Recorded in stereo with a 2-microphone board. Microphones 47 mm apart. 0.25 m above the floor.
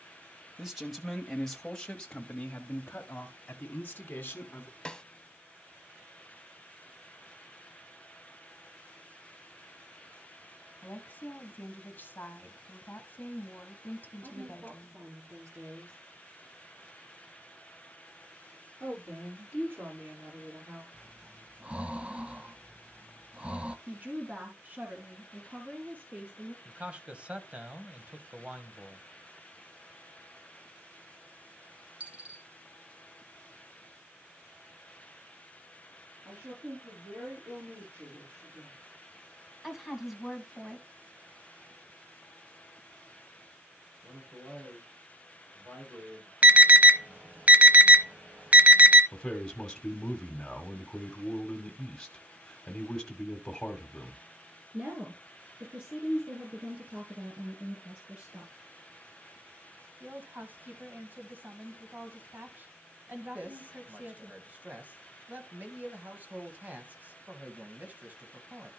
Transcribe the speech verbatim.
This gentleman and his whole ship's company had been cut off at the instigation of Alexia Alexandrovich sighed, and without saying more, went into I the bedroom. That fun those days. Oh, Ben, do draw me another little house. He drew back, shuddering, and covering his face in the... Lukashka sat down and took the wine bowl. I shall think her very ill-natured if she does. I've had his word for it. One of the wires vibrated. Affairs must be moving now in the great world in the East, and he wished to be at the heart of them. No. The proceedings they had begun to talk about in the inquest were stopped. The old housekeeper answered the summons with all dispatch, and dropping a curtsy much to her distress, left many of the household tasks for her young mistress to perform.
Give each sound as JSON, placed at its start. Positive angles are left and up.
{"t": 0.6, "sound": "a man speaking", "side_deg": -10, "distance_m": 1.2}
{"t": 4.8, "sound": "a snare drum", "side_deg": 15, "distance_m": 0.7}
{"t": 10.8, "sound": "a woman speaking", "side_deg": 40, "distance_m": 1.4}
{"t": 14.2, "sound": "a woman speaking", "side_deg": -75, "distance_m": 5.0}
{"t": 18.8, "sound": "a woman speaking", "side_deg": -55, "distance_m": 6.5}
{"t": 20.9, "sound": "breathing", "side_deg": -25, "distance_m": 0.6}
{"t": 23.9, "sound": "a woman speaking", "side_deg": -40, "distance_m": 2.5}
{"t": 26.6, "sound": "a man speaking", "side_deg": -25, "distance_m": 1.2}
{"t": 32.0, "sound": "a dropped coin", "side_deg": -30, "distance_m": 1.9}
{"t": 36.2, "sound": "a woman speaking", "side_deg": -55, "distance_m": 6.5}
{"t": 39.6, "sound": "a woman speaking", "side_deg": -10, "distance_m": 2.0}
{"t": 44.0, "sound": "a man speaking", "side_deg": -70, "distance_m": 8.0}
{"t": 46.4, "sound": "an alarm", "side_deg": -30, "distance_m": 0.8}
{"t": 49.1, "sound": "a man speaking", "side_deg": 5, "distance_m": 1.4}
{"t": 54.7, "sound": "a woman speaking", "side_deg": -40, "distance_m": 3.0}
{"t": 60.0, "sound": "a woman speaking", "side_deg": -40, "distance_m": 1.9}
{"t": 63.3, "sound": "a man speaking", "side_deg": -35, "distance_m": 1.7}